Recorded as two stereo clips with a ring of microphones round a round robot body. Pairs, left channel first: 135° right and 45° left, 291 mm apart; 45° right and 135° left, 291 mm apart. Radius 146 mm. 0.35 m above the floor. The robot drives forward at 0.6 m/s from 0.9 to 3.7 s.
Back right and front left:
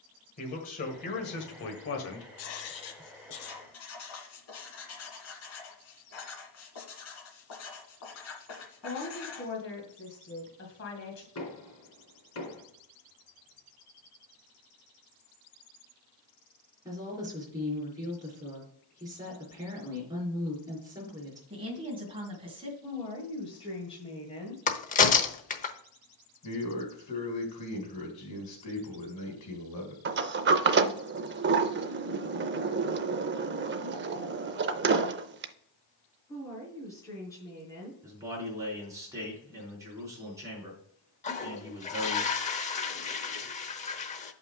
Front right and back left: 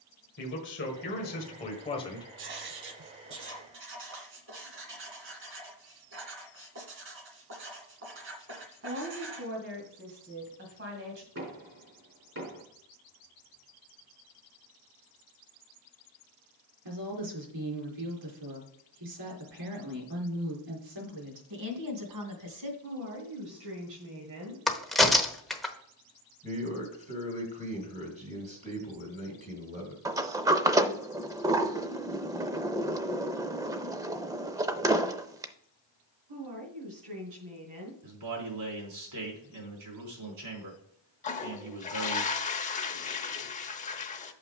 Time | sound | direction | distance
0.4 | a man speaking | 80° right | 1.7 m
2.4 | writing | 175° right | 1.2 m
8.8 | a woman speaking | 175° right | 2.5 m
11.3 | knocking | 175° right | 4 m
16.9 | a woman speaking | 125° left | 4.5 m
21.5 | a woman speaking | 115° left | 3 m
22.8 | a woman speaking | 160° left | 1.9 m
24.7 | a crack | 135° right | 0.9 m
26.4 | a man speaking | 160° right | 3.5 m
30.1 | a sliding door | 65° left | 0.5 m
36.3 | a woman speaking | 145° left | 4.5 m
38.0 | a man speaking | 125° left | 4 m
41.2 | a toilet flushing | 90° right | 0.9 m